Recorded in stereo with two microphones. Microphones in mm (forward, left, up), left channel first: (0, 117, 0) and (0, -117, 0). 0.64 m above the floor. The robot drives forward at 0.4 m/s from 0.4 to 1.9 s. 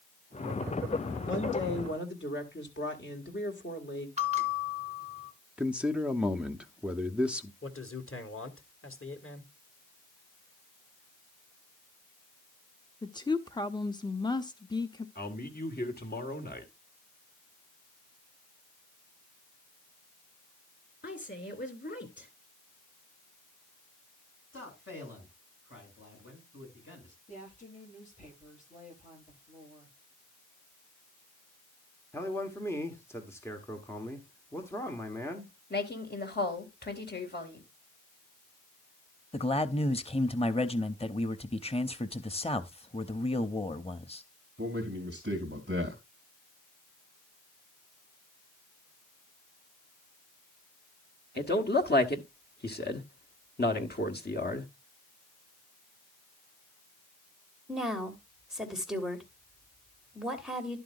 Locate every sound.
1.3 s a woman speaking: 55° left (ahead or behind), 2 m; by 4.1 s 50° left (ahead or behind), 2.5 m
4.2 s a bell: 30° right (ahead or behind), 1.5 m
5.6 s a man speaking: 5° right (ahead or behind), 0.8 m
7.6 s a man speaking: 60° left (ahead or behind), 1.8 m
13.0 s a woman speaking: 20° left (ahead or behind), 0.7 m
15.2 s a man speaking: 40° left (ahead or behind), 1.9 m
21.0 s a woman speaking: 50° left (ahead or behind), 2.5 m
24.5 s a man speaking: 55° left (ahead or behind), 6.5 m
27.3 s a woman speaking: 30° left (ahead or behind), 9.5 m
32.1 s a man speaking: 10° left (ahead or behind), 1.6 m
35.7 s a woman speaking: 45° left (ahead or behind), 3 m
39.3 s a man speaking: 25° left (ahead or behind), 0.7 m
44.6 s a man speaking: 45° right (ahead or behind), 3 m
51.4 s a man speaking: 45° left (ahead or behind), 1.3 m
57.7 s a woman speaking: centre (ahead or behind), 2.5 m